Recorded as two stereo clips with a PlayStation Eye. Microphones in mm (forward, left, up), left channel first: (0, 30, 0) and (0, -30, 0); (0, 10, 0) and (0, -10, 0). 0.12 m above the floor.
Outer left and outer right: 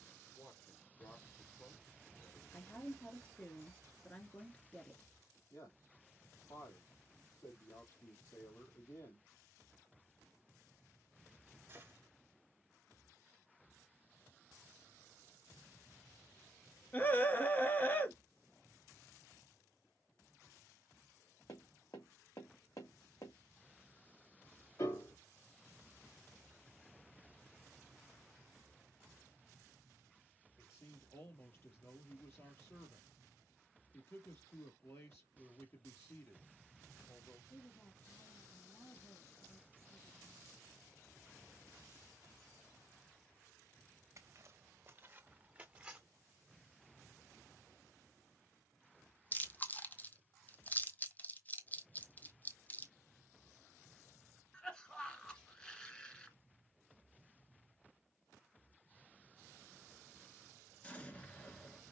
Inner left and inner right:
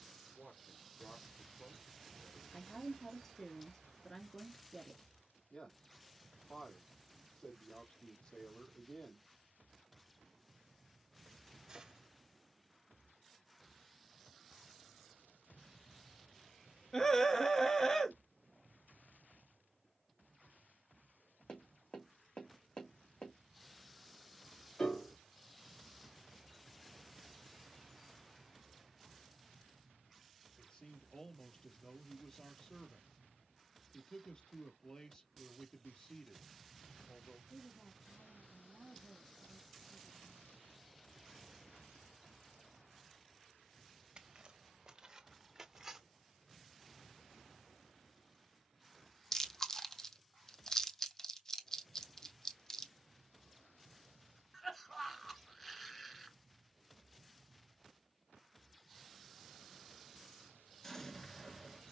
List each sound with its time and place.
0.4 s a man speaking: 35° left (ahead or behind), 1.6 m
2.5 s a woman speaking: 20° left (ahead or behind), 1.4 m
5.5 s a man speaking: 55° left (ahead or behind), 3 m
11.7 s a gunshot: 35° right (ahead or behind), 1.8 m
16.9 s a scream: 30° left (ahead or behind), 1.5 m
21.5 s tapping: 65° left (ahead or behind), 2.5 m
24.8 s a piano: 60° left (ahead or behind), 2.5 m
30.6 s a man speaking: 45° left (ahead or behind), 2.5 m
37.5 s a woman speaking: 65° left (ahead or behind), 4 m
44.2 s footsteps: 55° right (ahead or behind), 1.3 m; by 46.0 s 15° right (ahead or behind), 1.4 m
49.3 s chewing: 30° left (ahead or behind), 0.8 m
54.5 s a cough: 15° left (ahead or behind), 1.5 m
60.8 s an explosion: 20° left (ahead or behind), 1.7 m